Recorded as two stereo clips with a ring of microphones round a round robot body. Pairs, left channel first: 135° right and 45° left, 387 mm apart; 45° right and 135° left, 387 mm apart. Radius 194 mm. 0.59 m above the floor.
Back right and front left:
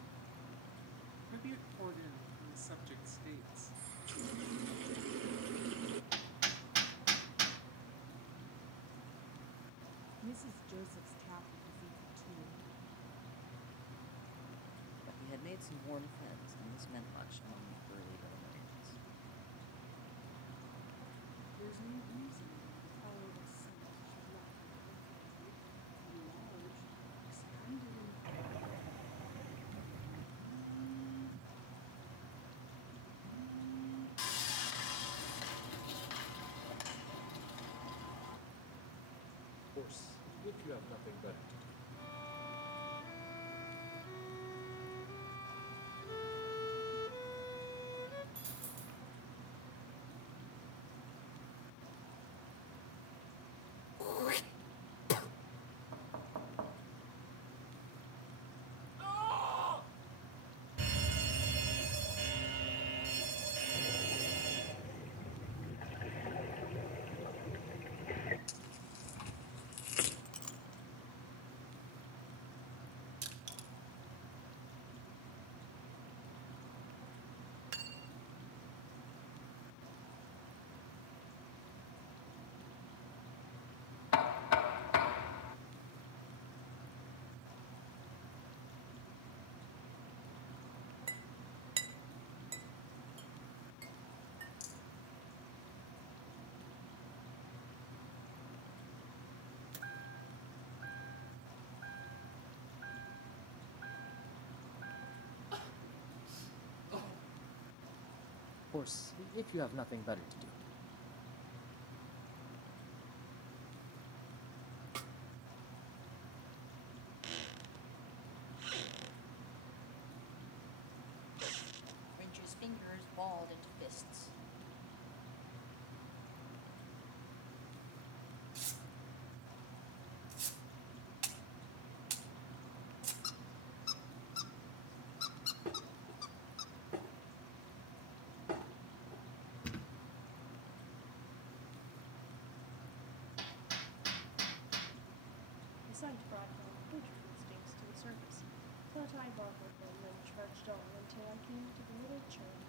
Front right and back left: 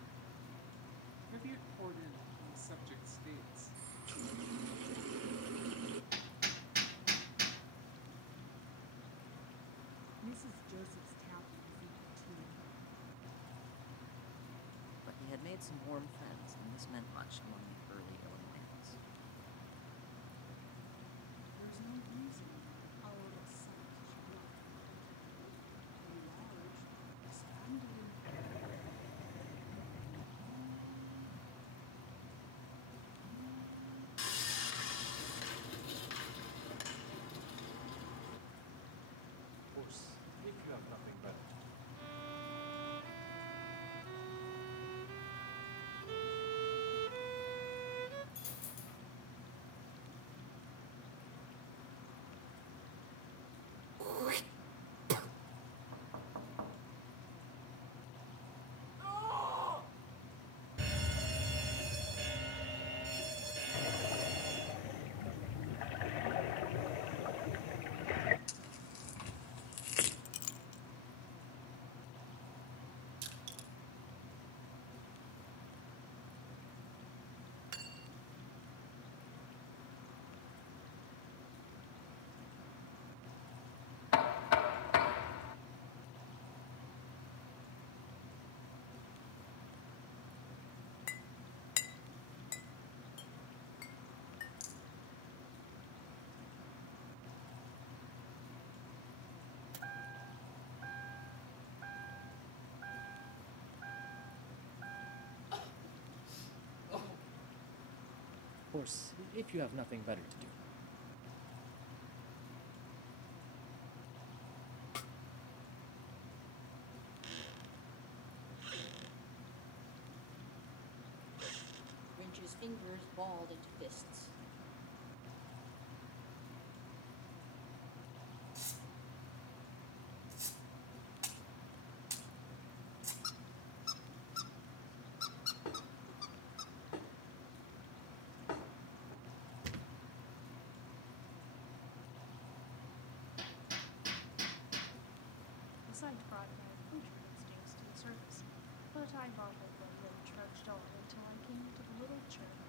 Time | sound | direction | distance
1.3 | a woman speaking | 90° left | 1.5 m
3.8 | a running tap | 95° left | 0.6 m
6.1 | hammering | 65° left | 3.5 m
10.2 | a woman speaking | 100° left | 1.0 m
15.1 | a man speaking | 80° right | 0.6 m
21.6 | a woman speaking | 75° right | 1.5 m
28.2 | breathing | 10° left | 0.6 m
30.4 | a phone buzzing | 85° left | 7 m
34.2 | sawing | 100° right | 2.0 m
39.8 | a man speaking | 155° left | 1.8 m
42.0 | a violin | 145° left | 0.9 m
48.4 | a dropped coin | 20° right | 5 m
54.0 | throat clearing | 175° right | 1.0 m
55.9 | knocking | 85° left | 2.5 m
59.0 | a scream | 55° left | 3 m
60.8 | a fire alarm | 75° left | 3.5 m
63.7 | breathing | 60° right | 0.6 m
68.5 | tearing paper | 85° right | 2.0 m
70.2 | a clink | 45° right | 1.1 m
73.2 | crushing | 100° left | 3.5 m
77.7 | cutlery clinking | 85° left | 2.5 m
84.1 | knocking | 90° right | 0.6 m
91.1 | a clink | 30° right | 1.2 m
94.6 | a rattle | 90° right | 3 m
99.7 | a chime | 110° left | 2.5 m
105.5 | crying | 10° right | 9 m
108.7 | a man speaking | 160° left | 0.6 m
115.0 | a snare drum | straight ahead | 0.8 m
117.2 | a squeak | 75° left | 0.9 m
122.2 | a woman speaking | 150° right | 1.8 m
128.6 | tearing paper | 50° left | 3 m
133.2 | a squeak | 105° right | 0.8 m
135.7 | dishes clattering | 25° right | 6 m
139.6 | a thud | 140° left | 1.7 m
143.4 | hammering | 65° left | 6.5 m
145.9 | a woman speaking | 20° right | 1.5 m